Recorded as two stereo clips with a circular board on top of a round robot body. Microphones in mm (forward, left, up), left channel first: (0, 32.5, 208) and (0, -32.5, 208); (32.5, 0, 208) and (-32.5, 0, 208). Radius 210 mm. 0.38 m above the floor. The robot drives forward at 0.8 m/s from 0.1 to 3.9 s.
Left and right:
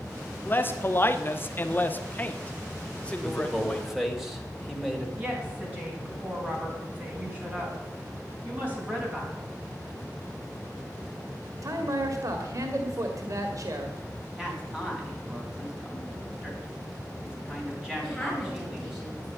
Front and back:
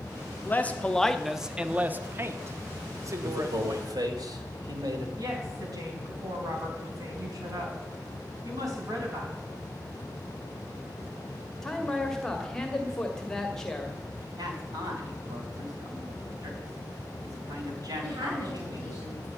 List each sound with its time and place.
0.5 s a man speaking: 45° left, 1.4 m; by 4.0 s 165° left, 2.5 m
3.2 s a man speaking: 175° right, 2 m
5.2 s a woman speaking: 160° right, 5 m
11.6 s a man speaking: 80° right, 1.9 m
14.4 s a man speaking: 170° right, 4.5 m
18.0 s a woman speaking: straight behind, 9 m